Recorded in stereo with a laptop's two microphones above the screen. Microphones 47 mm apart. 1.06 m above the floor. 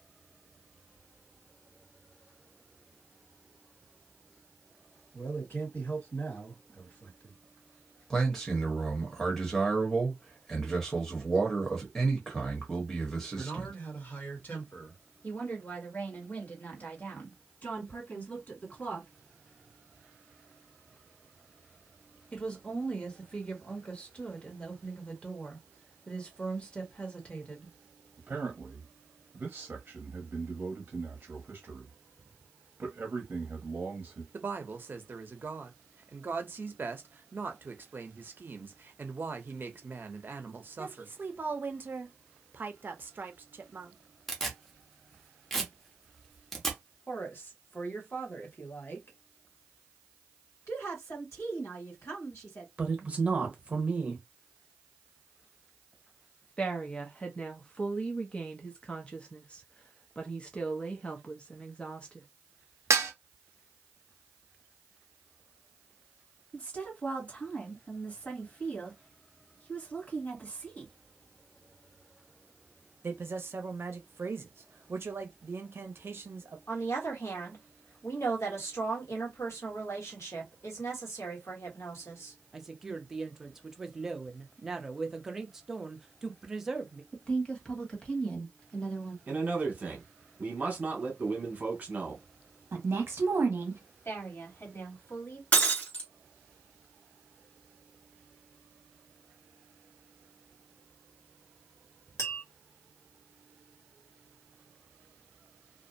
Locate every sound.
5.1 s a man speaking: 35° left (ahead or behind), 1.7 m
8.1 s a man speaking: 10° left (ahead or behind), 1.0 m
13.4 s a man speaking: 40° left (ahead or behind), 1.3 m
15.2 s a woman speaking: 35° left (ahead or behind), 1.3 m
17.6 s a woman speaking: 40° left (ahead or behind), 1.8 m
22.3 s a woman speaking: 25° left (ahead or behind), 1.2 m
28.2 s a man speaking: 35° right (ahead or behind), 0.8 m
34.3 s a woman speaking: 40° right (ahead or behind), 0.7 m
40.8 s a woman speaking: 40° right (ahead or behind), 0.6 m
44.3 s tearing paper: 5° left (ahead or behind), 0.5 m
47.1 s a woman speaking: 45° left (ahead or behind), 0.9 m
50.7 s a woman speaking: 75° left (ahead or behind), 1.5 m
52.8 s a man speaking: 25° right (ahead or behind), 1.1 m
56.6 s a woman speaking: 25° left (ahead or behind), 0.6 m
62.9 s dishes clattering: 70° right (ahead or behind), 0.5 m
66.5 s a woman speaking: 30° left (ahead or behind), 1.5 m
73.0 s a man speaking: 50° right (ahead or behind), 0.6 m
76.7 s a woman speaking: 70° left (ahead or behind), 1.3 m
82.5 s a woman speaking: 5° right (ahead or behind), 0.6 m
87.1 s a woman speaking: 20° left (ahead or behind), 1.3 m
89.3 s a man speaking: 35° right (ahead or behind), 0.9 m
92.7 s a woman speaking: 55° right (ahead or behind), 0.7 m
94.0 s a woman speaking: 55° left (ahead or behind), 1.5 m
95.5 s breaking glass: 30° left (ahead or behind), 1.2 m
102.2 s tapping: 80° left, 1.2 m